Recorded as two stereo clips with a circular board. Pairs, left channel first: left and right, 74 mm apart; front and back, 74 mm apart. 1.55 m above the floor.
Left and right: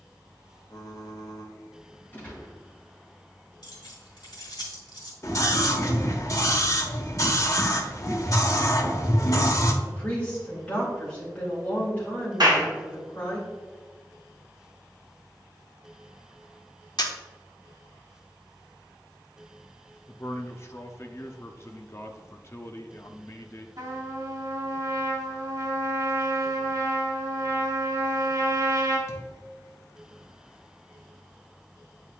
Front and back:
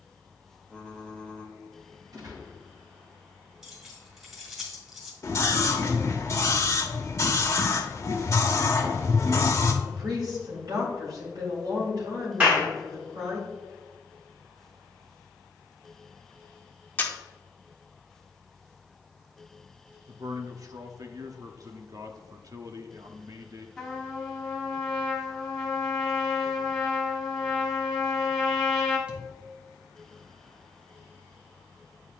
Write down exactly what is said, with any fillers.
The priests and doctors have been a long time waiting for the cry. The burning of straw figures representing gods of fertility on May Day.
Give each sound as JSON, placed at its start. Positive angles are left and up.
{"t": 0.7, "sound": "typing on a keyboard", "azimuth_deg": 75, "distance_m": 1.2}
{"t": 2.1, "sound": "a gunshot", "azimuth_deg": 155, "distance_m": 2.5}
{"t": 3.6, "sound": "keys jangling", "azimuth_deg": 100, "distance_m": 2.5}
{"t": 5.2, "sound": "a scream", "azimuth_deg": 50, "distance_m": 1.2}
{"t": 9.8, "sound": "a woman speaking", "azimuth_deg": 160, "distance_m": 2.5}
{"t": 12.4, "sound": "a clap", "azimuth_deg": -110, "distance_m": 2.0}
{"t": 17.0, "sound": "a camera shutter", "azimuth_deg": 65, "distance_m": 0.9}
{"t": 20.1, "sound": "a man speaking", "azimuth_deg": 145, "distance_m": 0.7}
{"t": 23.8, "sound": "a trumpet", "azimuth_deg": -90, "distance_m": 1.5}
{"t": 29.1, "sound": "a thud", "azimuth_deg": 110, "distance_m": 1.2}